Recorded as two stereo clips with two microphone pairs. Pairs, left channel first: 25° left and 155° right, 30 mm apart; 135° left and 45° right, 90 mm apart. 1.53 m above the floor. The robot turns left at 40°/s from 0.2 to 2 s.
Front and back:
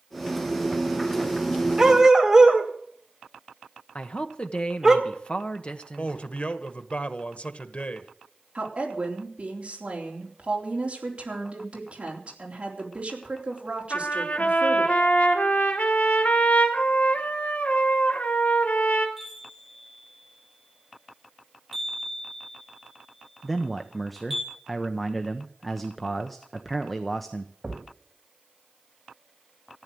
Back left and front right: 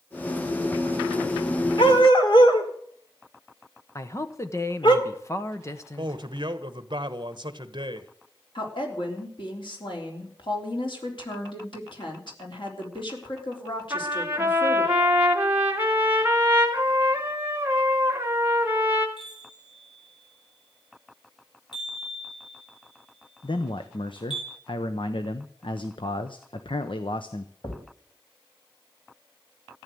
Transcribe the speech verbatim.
I hope the day may be far distant. Oh, to be out of the battle on such a day. How Edwin, being slain, Paulinus returned into Kent and had the bishopric of Rochester conferred. Then what, Mercer? I reminded him as he paused, apparently lost in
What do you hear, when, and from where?
1.8 s a dog barking: 145° left, 1.9 m; by 5.0 s 135° left, 1.9 m
4.0 s a man speaking: 75° left, 1.2 m
6.0 s a man speaking: 10° right, 1.2 m
8.6 s a woman speaking: 160° left, 3.5 m
13.9 s a trumpet: 20° left, 2 m
19.2 s a chime: 115° left, 5.5 m
23.4 s a man speaking: 110° left, 0.9 m
27.6 s a thud: 150° left, 2 m